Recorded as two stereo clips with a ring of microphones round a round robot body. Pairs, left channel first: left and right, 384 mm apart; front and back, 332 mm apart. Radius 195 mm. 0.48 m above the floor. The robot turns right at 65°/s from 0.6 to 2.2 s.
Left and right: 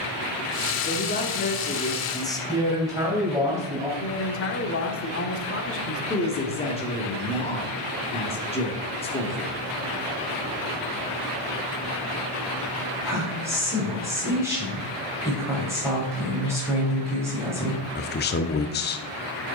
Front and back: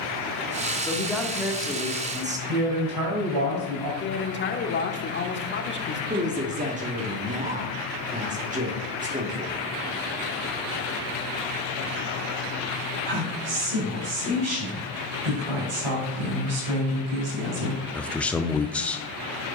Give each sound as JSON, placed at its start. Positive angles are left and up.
{"t": 0.8, "sound": "a man speaking", "azimuth_deg": 65, "distance_m": 1.3}
{"t": 2.5, "sound": "a man speaking", "azimuth_deg": -170, "distance_m": 3.0}
{"t": 4.0, "sound": "a man speaking", "azimuth_deg": 45, "distance_m": 1.3}
{"t": 6.1, "sound": "a man speaking", "azimuth_deg": 145, "distance_m": 1.3}
{"t": 13.1, "sound": "a woman speaking", "azimuth_deg": -175, "distance_m": 3.5}
{"t": 17.9, "sound": "a man speaking", "azimuth_deg": 80, "distance_m": 0.7}